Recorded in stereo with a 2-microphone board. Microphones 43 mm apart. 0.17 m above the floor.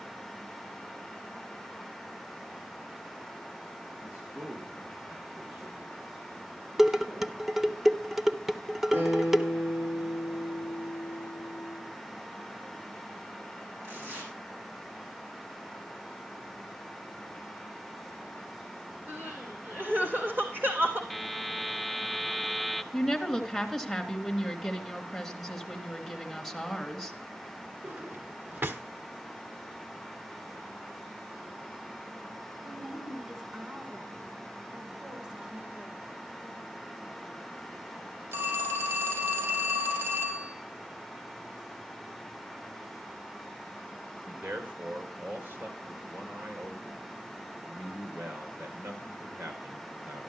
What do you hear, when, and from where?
4.0 s a man speaking: 60° right (ahead or behind), 8.5 m
6.8 s dishes clattering: 5° right (ahead or behind), 0.7 m
8.9 s a guitar: 55° right (ahead or behind), 8 m
13.8 s tearing paper: 55° right (ahead or behind), 8 m
19.1 s crying: 50° right (ahead or behind), 2.5 m
21.1 s a buzzer: 5° left (ahead or behind), 0.6 m
22.9 s a woman speaking: centre (ahead or behind), 2.5 m
27.8 s a drawer: 60° right (ahead or behind), 1.0 m
32.6 s a woman speaking: 25° right (ahead or behind), 1.4 m
38.3 s a phone ringing: 75° right (ahead or behind), 3 m
44.2 s a man speaking: 60° right (ahead or behind), 3 m